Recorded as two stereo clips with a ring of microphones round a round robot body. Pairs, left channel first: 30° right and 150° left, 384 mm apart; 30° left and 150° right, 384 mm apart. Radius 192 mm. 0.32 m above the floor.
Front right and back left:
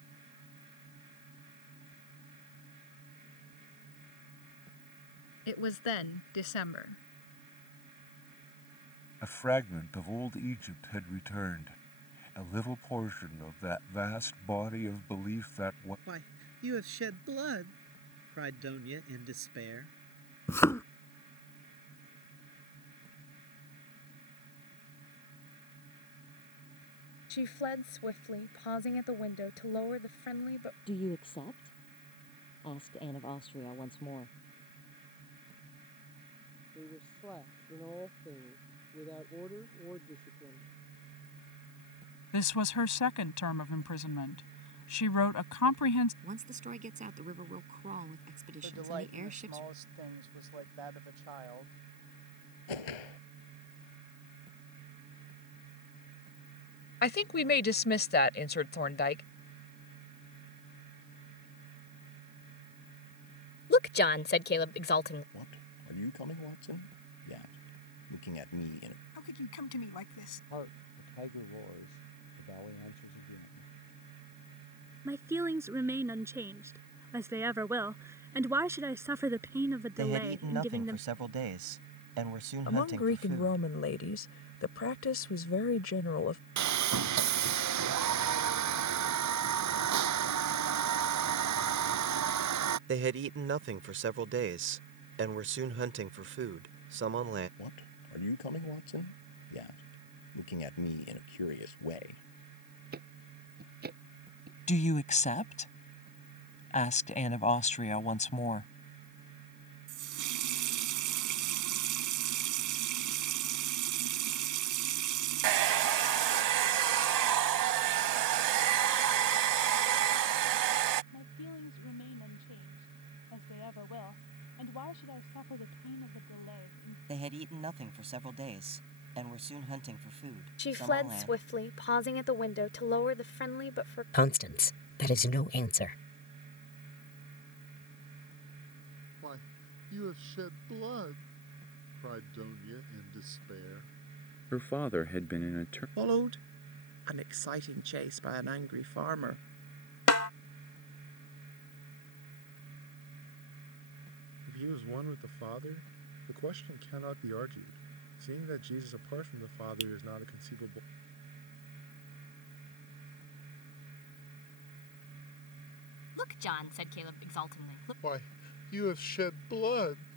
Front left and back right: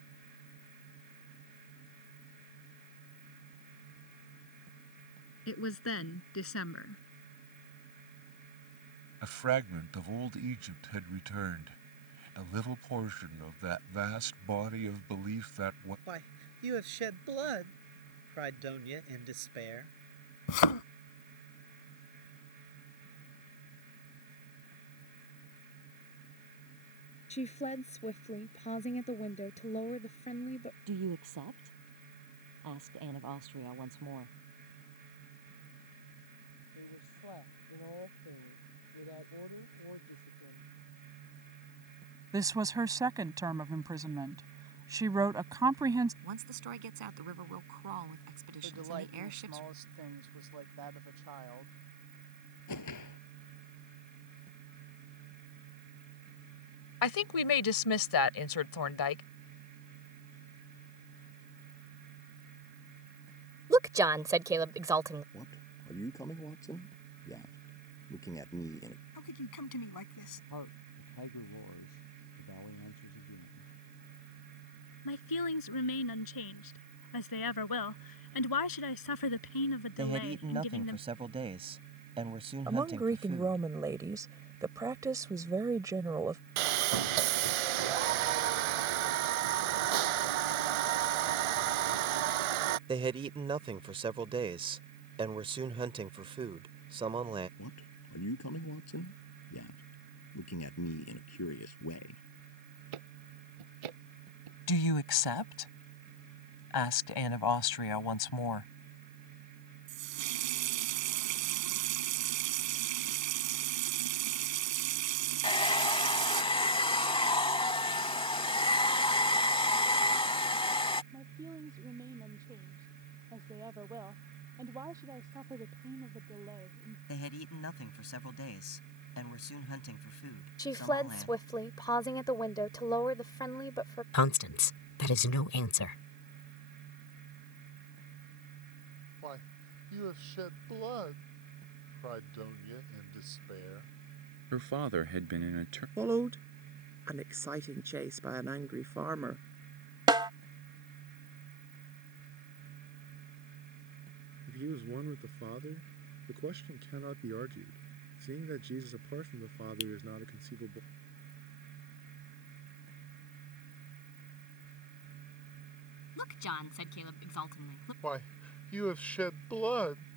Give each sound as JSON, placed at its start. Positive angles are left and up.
{"t": 5.5, "sound": "a woman speaking", "azimuth_deg": -25}
{"t": 9.2, "sound": "a man speaking", "azimuth_deg": -115}
{"t": 16.1, "sound": "a man speaking", "azimuth_deg": -155}
{"t": 20.5, "sound": "a thud", "azimuth_deg": 55}
{"t": 27.3, "sound": "a woman speaking", "azimuth_deg": -45}
{"t": 30.9, "sound": "a woman speaking", "azimuth_deg": -110}
{"t": 36.8, "sound": "a woman speaking", "azimuth_deg": 55}
{"t": 42.3, "sound": "a woman speaking", "azimuth_deg": -70}
{"t": 46.2, "sound": "a woman speaking", "azimuth_deg": -140}
{"t": 48.6, "sound": "a man speaking", "azimuth_deg": 170}
{"t": 52.7, "sound": "a whoosh", "azimuth_deg": -15}
{"t": 57.0, "sound": "a woman speaking", "azimuth_deg": 30}
{"t": 63.7, "sound": "a woman speaking", "azimuth_deg": -75}
{"t": 65.3, "sound": "a man speaking", "azimuth_deg": -50}
{"t": 69.2, "sound": "a man speaking", "azimuth_deg": -5}
{"t": 70.5, "sound": "a man speaking", "azimuth_deg": -10}
{"t": 75.0, "sound": "a woman speaking", "azimuth_deg": 65}
{"t": 80.0, "sound": "a man speaking", "azimuth_deg": 135}
{"t": 82.7, "sound": "a woman speaking", "azimuth_deg": -70}
{"t": 86.6, "sound": "sawing", "azimuth_deg": -160}
{"t": 92.9, "sound": "a man speaking", "azimuth_deg": 145}
{"t": 97.6, "sound": "a man speaking", "azimuth_deg": -20}
{"t": 102.9, "sound": "ticking", "azimuth_deg": -145}
{"t": 104.7, "sound": "a woman speaking", "azimuth_deg": 40}
{"t": 109.9, "sound": "a running tap", "azimuth_deg": -165}
{"t": 115.4, "sound": "a hair dryer", "azimuth_deg": 110}
{"t": 121.1, "sound": "a woman speaking", "azimuth_deg": -70}
{"t": 127.1, "sound": "a man speaking", "azimuth_deg": 75}
{"t": 130.6, "sound": "a woman speaking", "azimuth_deg": -40}
{"t": 134.1, "sound": "a woman speaking", "azimuth_deg": 25}
{"t": 139.2, "sound": "a man speaking", "azimuth_deg": -150}
{"t": 144.5, "sound": "a man speaking", "azimuth_deg": -115}
{"t": 146.0, "sound": "a woman speaking", "azimuth_deg": 125}
{"t": 150.1, "sound": "a snare drum", "azimuth_deg": -75}
{"t": 154.5, "sound": "a man speaking", "azimuth_deg": 145}
{"t": 159.8, "sound": "a finger snap", "azimuth_deg": 80}
{"t": 166.2, "sound": "a woman speaking", "azimuth_deg": -15}
{"t": 168.0, "sound": "a man speaking", "azimuth_deg": -50}